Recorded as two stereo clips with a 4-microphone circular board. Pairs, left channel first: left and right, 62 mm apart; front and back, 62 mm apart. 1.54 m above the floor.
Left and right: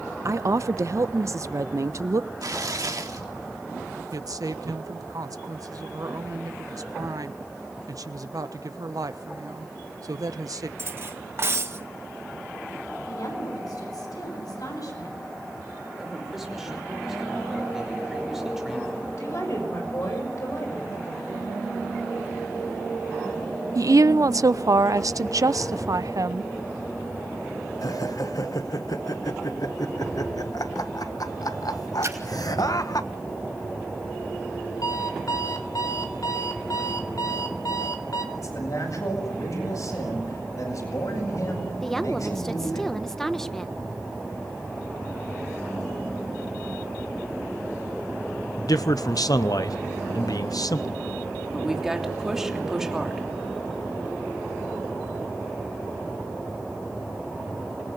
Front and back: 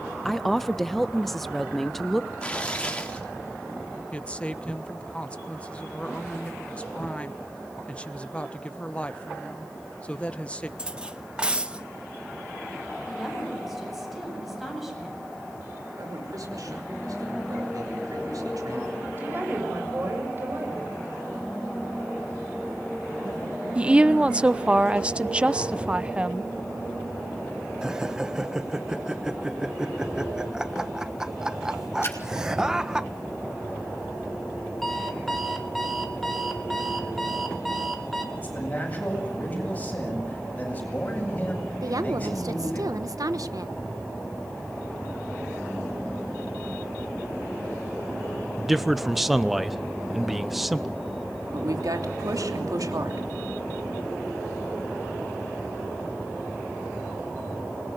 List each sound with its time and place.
0.2 s a woman speaking: 85° right, 0.8 m
2.4 s tearing paper: 70° right, 3 m
4.1 s a woman speaking: 70° right, 1.1 m
10.8 s cutlery clinking: 115° right, 0.9 m
13.1 s a woman speaking: 95° left, 8.5 m
16.0 s a man speaking: 175° right, 6 m
19.2 s a woman speaking: 125° left, 7 m
23.8 s a woman speaking: 110° right, 0.7 m
27.8 s laughter: 100° left, 1.4 m
32.0 s a splash: 50° right, 5 m
34.8 s an alarm clock: 85° left, 2.5 m
38.4 s a man speaking: 65° left, 8.5 m
41.8 s a woman speaking: 175° left, 1.1 m
48.6 s a man speaking: 90° left, 0.9 m
51.5 s a woman speaking: 170° right, 3 m